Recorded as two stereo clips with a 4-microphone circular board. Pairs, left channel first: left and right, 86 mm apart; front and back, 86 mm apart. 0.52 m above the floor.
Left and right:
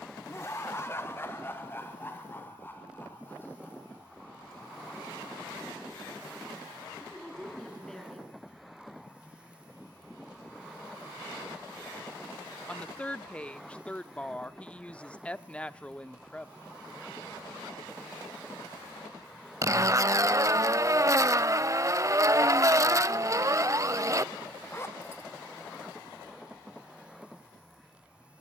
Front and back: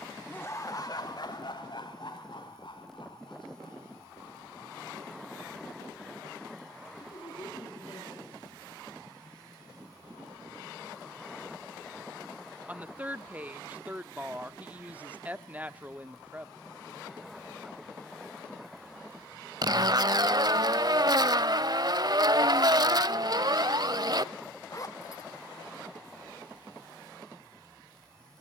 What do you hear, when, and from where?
0.3 s laughter: 60° left, 0.9 m; by 5.3 s 20° left, 8.5 m
7.0 s a woman speaking: 5° left, 5.5 m
12.7 s a woman speaking: 145° left, 0.7 m
19.6 s a zipper: 145° right, 0.6 m
24.7 s a zipper: 35° left, 0.9 m